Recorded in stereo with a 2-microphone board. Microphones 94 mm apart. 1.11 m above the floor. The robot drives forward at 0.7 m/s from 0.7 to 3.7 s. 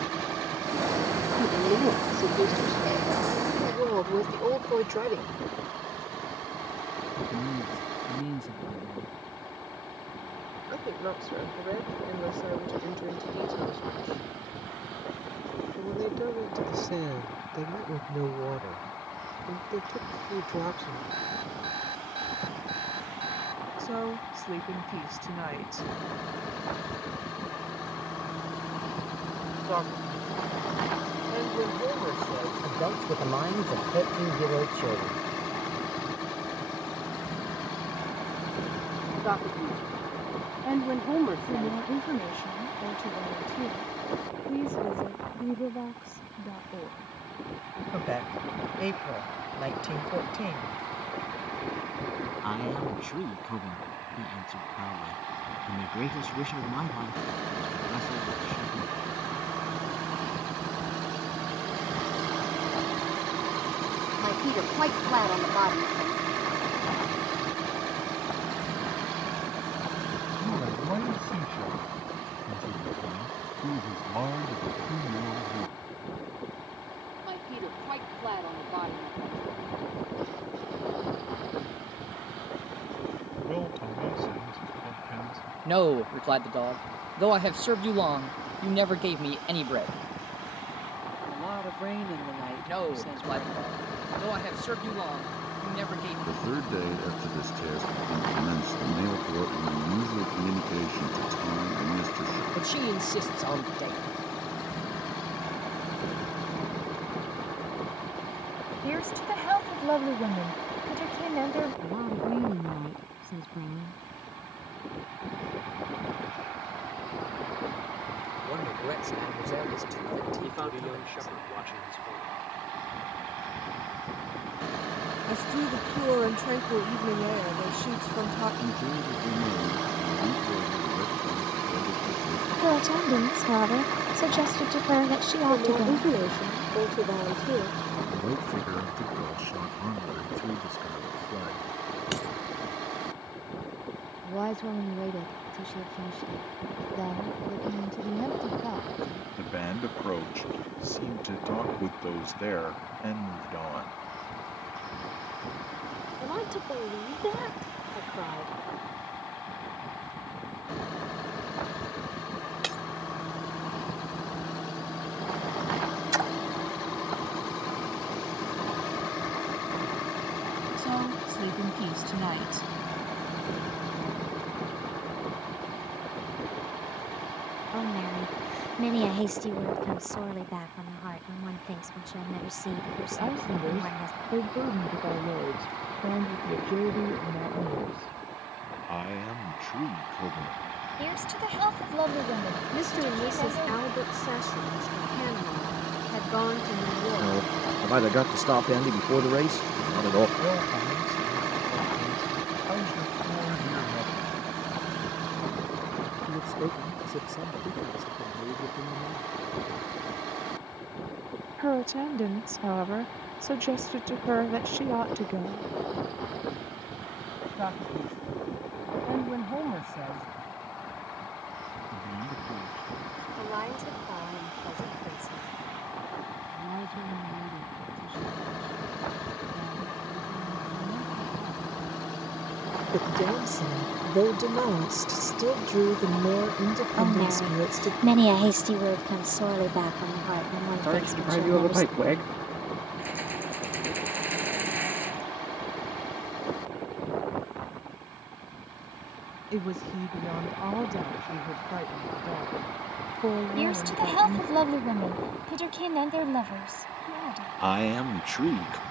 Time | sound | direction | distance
1.4 | a woman speaking | 55° right (ahead or behind) | ?
7.2 | a man speaking | 5° right (ahead or behind) | ?
10.7 | a woman speaking | 55° right (ahead or behind) | ?
15.8 | a woman speaking | 45° right (ahead or behind) | ?
21.1 | an alarm clock | 90° right | ?
23.8 | a woman speaking | 30° right (ahead or behind) | ?
29.7 | a man speaking | 25° right (ahead or behind) | ?
32.6 | a man speaking | 20° right (ahead or behind) | ?
39.2 | a man speaking | 20° right (ahead or behind) | ?
41.5 | a woman speaking | 25° left (ahead or behind) | ?
47.9 | a woman speaking | 10° right (ahead or behind) | ?
52.4 | a man speaking | 10° left (ahead or behind) | ?
64.2 | a woman speaking | 40° right (ahead or behind) | ?
70.4 | a man speaking | 15° right (ahead or behind) | ?
77.2 | a woman speaking | 75° right (ahead or behind) | ?
83.4 | a man speaking | 10° right (ahead or behind) | ?
85.7 | a man speaking | 75° right (ahead or behind) | ?
91.3 | a woman speaking | 5° left (ahead or behind) | ?
92.7 | a man speaking | 5° left (ahead or behind) | ?
96.3 | a man speaking | 30° right (ahead or behind) | ?
102.5 | a man speaking | 50° left (ahead or behind) | ?
108.8 | a woman speaking | 25° right (ahead or behind) | ?
111.8 | a woman speaking | 75° right (ahead or behind) | ?
118.5 | a man speaking | 40° right (ahead or behind) | ?
120.4 | a man speaking | 20° right (ahead or behind) | ?
125.3 | a woman speaking | 75° right (ahead or behind) | ?
128.6 | a man speaking | 45° right (ahead or behind) | ?
132.6 | a woman speaking | 50° right (ahead or behind) | ?
135.5 | a woman speaking | 60° right (ahead or behind) | ?
138.1 | a man speaking | 30° right (ahead or behind) | ?
142.1 | a dropped coin | centre (ahead or behind) | ?
144.2 | a woman speaking | 10° left (ahead or behind) | ?
149.4 | a man speaking | 25° left (ahead or behind) | ?
156.2 | a woman speaking | 10° right (ahead or behind) | ?
162.6 | breaking glass | centre (ahead or behind) | ?
166.1 | a splash | 40° right (ahead or behind) | ?
170.8 | a woman speaking | 60° right (ahead or behind) | ?
177.7 | a woman speaking | 5° left (ahead or behind) | ?
183.1 | a woman speaking | 70° right (ahead or behind) | ?
188.9 | a man speaking | 5° left (ahead or behind) | ?
191.0 | a woman speaking | 85° right | ?
192.7 | a woman speaking | 35° left (ahead or behind) | ?
197.2 | a man speaking | 35° right (ahead or behind) | ?
200.4 | a man speaking | 35° right (ahead or behind) | ?
206.3 | a man speaking | 35° right (ahead or behind) | ?
211.6 | a woman speaking | 25° right (ahead or behind) | ?
217.6 | a man speaking | 30° right (ahead or behind) | ?
221.9 | a man speaking | 15° right (ahead or behind) | ?
223.4 | a woman speaking | 30° right (ahead or behind) | ?
226.5 | a woman speaking | 70° right (ahead or behind) | ?
232.9 | a woman speaking | 35° right (ahead or behind) | ?
237.0 | a woman speaking | 65° right (ahead or behind) | ?
240.8 | a man speaking | 30° right (ahead or behind) | ?
243.0 | keys jangling | 20° right (ahead or behind) | ?
249.5 | a woman speaking | 40° right (ahead or behind) | ?
253.6 | a woman speaking | 75° right (ahead or behind) | ?
257.6 | a man speaking | centre (ahead or behind) | ?